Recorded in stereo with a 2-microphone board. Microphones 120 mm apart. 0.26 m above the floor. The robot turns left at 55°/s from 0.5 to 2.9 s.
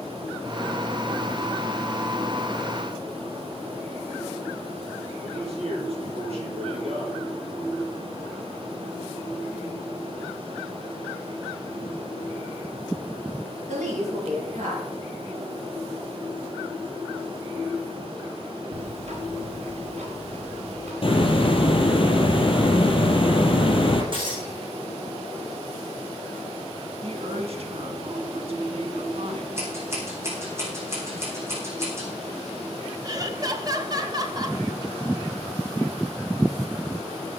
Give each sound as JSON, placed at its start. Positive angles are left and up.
{"t": 5.2, "sound": "a man speaking", "side_deg": -55, "distance_m": 8.0}
{"t": 13.7, "sound": "a woman speaking", "side_deg": -80, "distance_m": 6.0}
{"t": 18.7, "sound": "ticking", "side_deg": -65, "distance_m": 4.5}
{"t": 21.0, "sound": "a hiss", "side_deg": 45, "distance_m": 4.5}
{"t": 24.1, "sound": "breaking glass", "side_deg": -45, "distance_m": 6.5}
{"t": 27.0, "sound": "a woman speaking", "side_deg": -55, "distance_m": 2.0}
{"t": 29.6, "sound": "scissors", "side_deg": -20, "distance_m": 8.0}
{"t": 33.0, "sound": "laughter", "side_deg": -35, "distance_m": 1.8}